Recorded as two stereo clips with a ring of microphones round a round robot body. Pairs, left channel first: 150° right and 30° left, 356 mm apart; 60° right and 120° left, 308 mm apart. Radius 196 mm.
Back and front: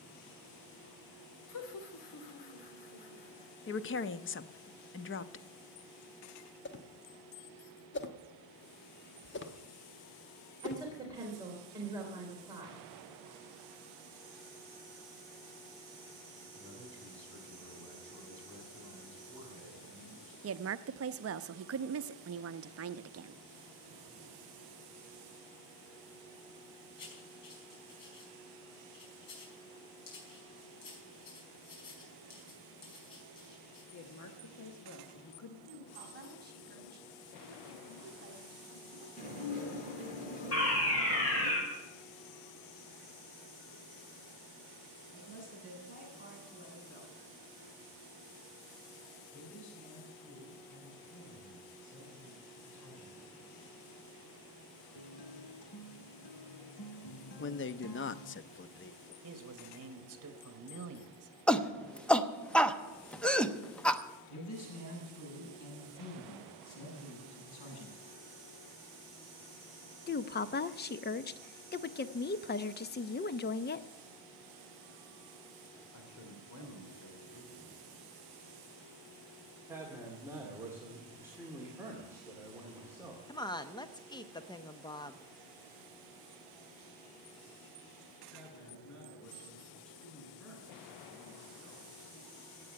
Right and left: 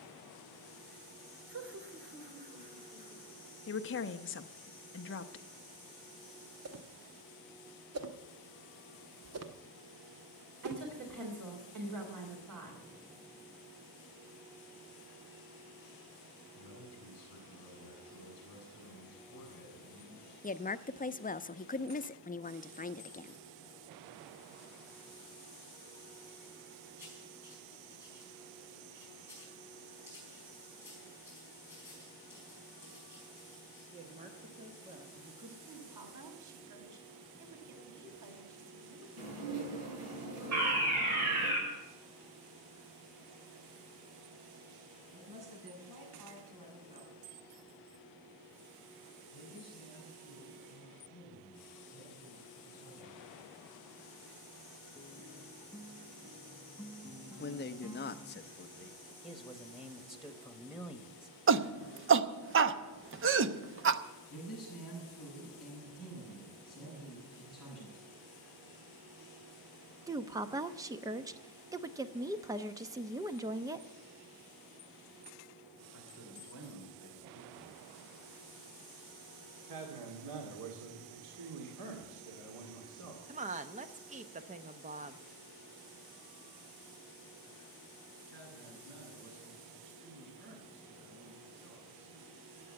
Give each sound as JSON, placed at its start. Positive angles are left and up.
{"t": 1.5, "sound": "laughter", "azimuth_deg": 170, "distance_m": 2.0}
{"t": 3.7, "sound": "a woman speaking", "azimuth_deg": -100, "distance_m": 0.7}
{"t": 6.7, "sound": "a whoosh", "azimuth_deg": 155, "distance_m": 1.2}
{"t": 10.6, "sound": "a woman speaking", "azimuth_deg": 110, "distance_m": 3.5}
{"t": 16.6, "sound": "a man speaking", "azimuth_deg": -110, "distance_m": 6.5}
{"t": 20.4, "sound": "a woman speaking", "azimuth_deg": -5, "distance_m": 0.7}
{"t": 27.0, "sound": "writing", "azimuth_deg": -155, "distance_m": 5.0}
{"t": 33.9, "sound": "a woman speaking", "azimuth_deg": -175, "distance_m": 1.3}
{"t": 35.6, "sound": "a woman speaking", "azimuth_deg": 95, "distance_m": 4.5}
{"t": 39.2, "sound": "dishes clattering", "azimuth_deg": 140, "distance_m": 6.5}
{"t": 40.5, "sound": "a fire alarm", "azimuth_deg": 160, "distance_m": 5.5}
{"t": 45.1, "sound": "a woman speaking", "azimuth_deg": 140, "distance_m": 7.0}
{"t": 49.3, "sound": "a man speaking", "azimuth_deg": -105, "distance_m": 7.5}
{"t": 55.0, "sound": "a guitar", "azimuth_deg": -160, "distance_m": 0.6}
{"t": 57.4, "sound": "a man speaking", "azimuth_deg": -105, "distance_m": 0.6}
{"t": 59.2, "sound": "a man speaking", "azimuth_deg": 30, "distance_m": 1.5}
{"t": 61.5, "sound": "a shout", "azimuth_deg": 125, "distance_m": 0.9}
{"t": 64.3, "sound": "a man speaking", "azimuth_deg": -150, "distance_m": 9.5}
{"t": 70.1, "sound": "a woman speaking", "azimuth_deg": -175, "distance_m": 0.7}
{"t": 75.9, "sound": "a man speaking", "azimuth_deg": 160, "distance_m": 3.0}
{"t": 79.7, "sound": "a man speaking", "azimuth_deg": 115, "distance_m": 2.5}
{"t": 83.3, "sound": "a woman speaking", "azimuth_deg": 145, "distance_m": 0.9}
{"t": 88.3, "sound": "a man speaking", "azimuth_deg": 120, "distance_m": 8.5}